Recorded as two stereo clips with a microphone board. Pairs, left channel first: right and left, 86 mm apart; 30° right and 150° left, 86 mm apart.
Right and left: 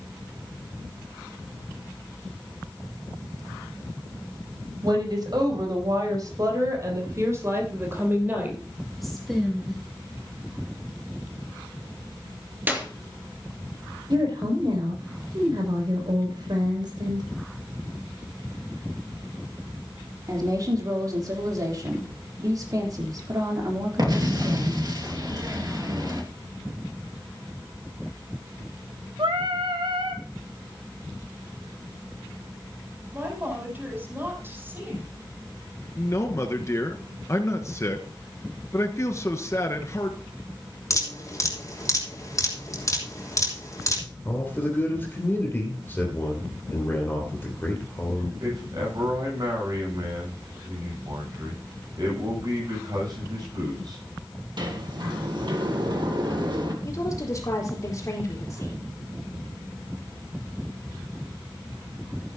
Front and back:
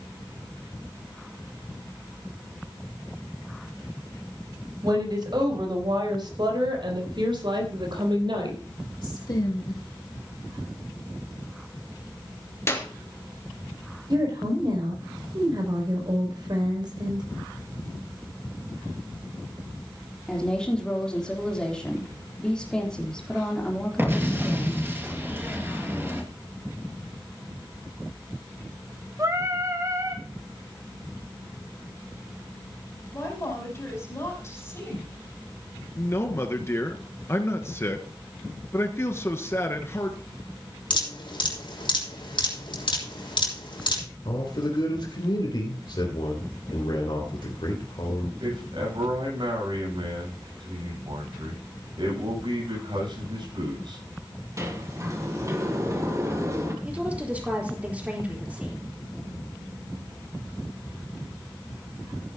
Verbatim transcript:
When it is over, the wires flutter and the fierce life of the coming night. Sin. You're at home now. You have all your old friends and... As nations rose in civilization, these fancies put on a more complete form. My monitor is not sick. No, Mother dear, I'm not sick, but I feel so sad at heart. All for the good of the community, said one, and ran off with a great poem. If ever I marry a man, continued Marjorie, it will be because of his booze. You told us to describe something strange we could see.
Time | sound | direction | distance
4.8 | a woman speaking | 120° left | 5 m
9.0 | a woman speaking | straight ahead | 3 m
12.7 | a clap | 25° left | 2.5 m
14.1 | a woman speaking | 120° left | 6 m
20.3 | a woman speaking | 50° left | 3.5 m
24.0 | an explosion | 95° left | 2 m
29.2 | singing | 100° left | 1.2 m
33.1 | a woman speaking | 25° left | 5.5 m
36.0 | a man speaking | 65° right | 1.4 m
40.9 | dripping | 40° right | 4 m
44.2 | a man speaking | 25° right | 3.5 m
48.4 | a man speaking | 125° left | 8.5 m
54.6 | a sliding door | 105° left | 2 m
56.8 | a woman speaking | 135° right | 4 m